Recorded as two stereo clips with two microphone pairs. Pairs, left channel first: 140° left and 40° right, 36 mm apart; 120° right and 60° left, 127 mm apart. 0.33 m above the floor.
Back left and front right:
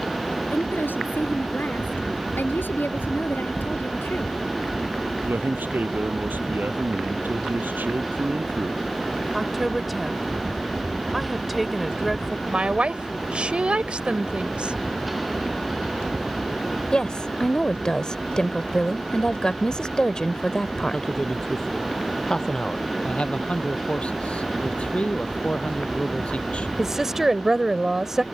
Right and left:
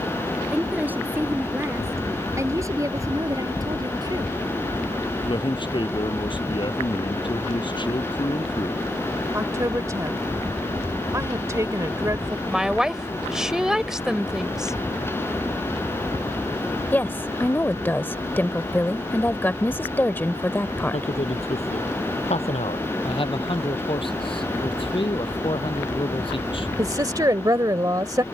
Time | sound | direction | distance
0.5 | a woman speaking | 140° left | ?
5.2 | a man speaking | 65° right | ?
9.3 | a woman speaking | 45° left | ?
12.5 | a woman speaking | 20° right | ?
16.9 | a woman speaking | straight behind | ?
20.9 | a man speaking | 155° right | ?
23.0 | a man speaking | 165° right | ?
26.8 | a woman speaking | 25° left | ?